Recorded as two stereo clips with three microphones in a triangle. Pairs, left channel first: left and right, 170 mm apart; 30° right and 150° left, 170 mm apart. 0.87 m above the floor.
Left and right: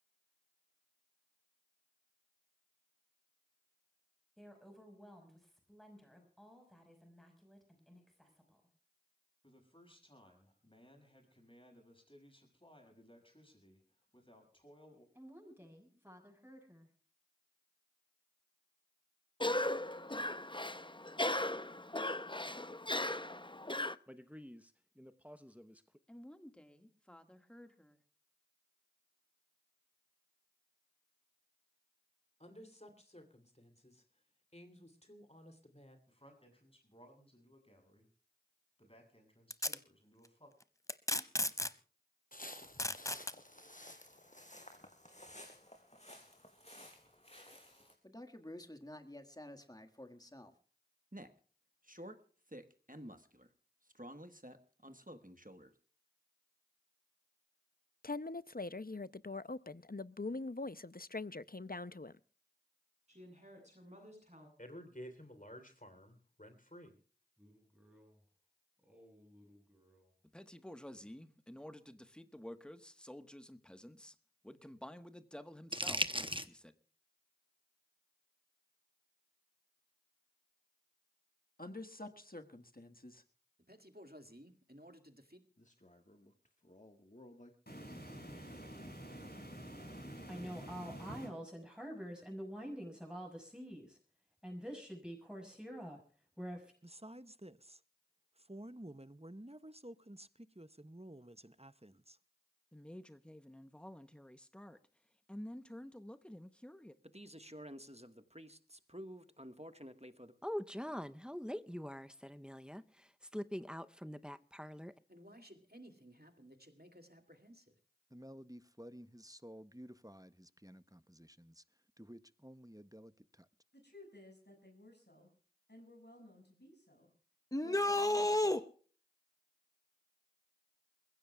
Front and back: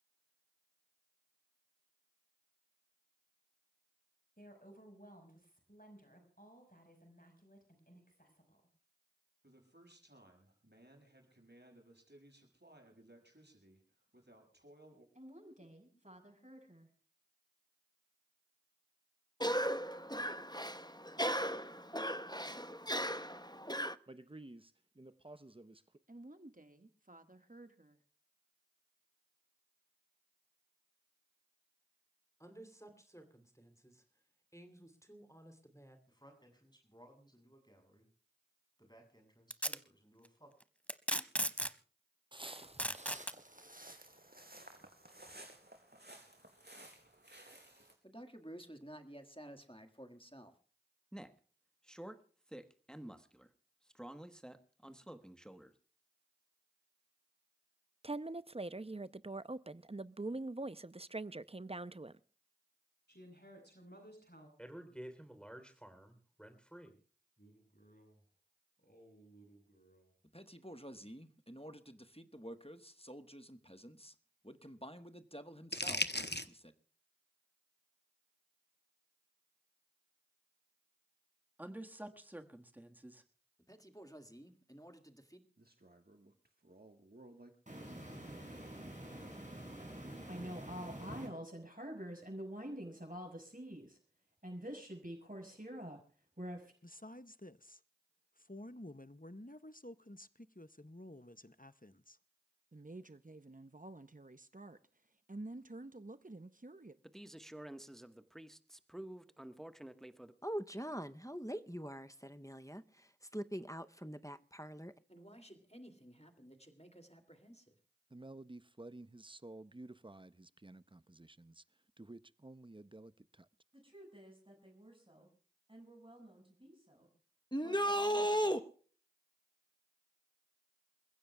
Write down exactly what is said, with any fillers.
They are overwhelmed with splendor of all that is immaculate and inaccessible. For the first time, man had command of a steady supply of electricity without toil or... And one day, Father heard her. By degrees, in the pauses of his... Qu- and one day, Father heard her. Under such circumstances, Ames was too honest a man. The front entrance broadens into a gallery. The back entrance tapers into a funnel. But Doctor Bruce was not yet satisfied for himself. Neck, short, thick, and muscular, strongly set on sloping shoulders. Ten minutes later, he heard the door opened, and the booming voice of the stranger came down to him. She inherits her mother's talent. Edward gave him a large farm, rent-free. Little girl, oh, little girl. The petty bourgeoisie, in order to defeat the workers, soldiers, and peasants, would combine with the devil himself, he said. Under such circumstances, the petty bourgeoisie, in order to defeat... This driver looked for all the world like... I know all isles and harbors and the windings of all the seas, and this should be Corcyra, where a f- Besides this, foreign women were never so conspicuous in Rome as in Athens. The major gave an involuntary start, and then turned to look at him curious. But these assurances of the priests proved, unfortunately for the... Oh, John, how late you are, said Amelia, slipping out from the back parlor. And why should anything happen that should make us apprehensive? The melody flooding his soul beautified his piano compositions, to which only a delicate touch. The truth is that they were so, and were well known to be so. No!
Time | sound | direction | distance
4.4 | a woman speaking | straight ahead | 5 m
9.4 | a man speaking | 150° left | 6.5 m
15.2 | a woman speaking | 165° right | 7 m
19.4 | a cough | 30° left | 0.7 m
24.1 | a man speaking | 170° right | 0.8 m
26.1 | a woman speaking | 175° left | 1.6 m
32.4 | a woman speaking | 40° left | 3 m
36.1 | a man speaking | 35° left | 7.5 m
39.5 | tape being pulled | 40° left | 0.7 m
42.3 | footsteps | 95° left | 1.4 m
48.0 | a man speaking | 25° left | 1.7 m
51.1 | a man speaking | 115° right | 1.2 m
58.0 | a woman speaking | 100° left | 0.6 m
63.1 | a woman speaking | 45° right | 9.5 m
64.6 | a man speaking | 55° left | 3.5 m
67.4 | a man speaking | 10° right | 10 m
70.2 | a man speaking | 5° left | 1.1 m
75.7 | crumpling | 30° right | 0.9 m
81.6 | a woman speaking | 70° left | 1.5 m
83.6 | a man speaking | 100° right | 2.0 m
85.6 | a man speaking | 130° left | 1.5 m
87.7 | a hiss | 105° left | 6.5 m
90.3 | a woman speaking | 175° right | 5.5 m
96.8 | a woman speaking | 45° right | 0.6 m
102.7 | a woman speaking | 170° left | 0.7 m
107.0 | a man speaking | 120° right | 1.2 m
110.4 | a woman speaking | 15° right | 0.7 m
115.1 | a man speaking | 80° right | 2.5 m
118.1 | a man speaking | 155° right | 0.6 m
123.7 | a woman speaking | 90° left | 6 m
127.5 | a shout | 25° left | 0.9 m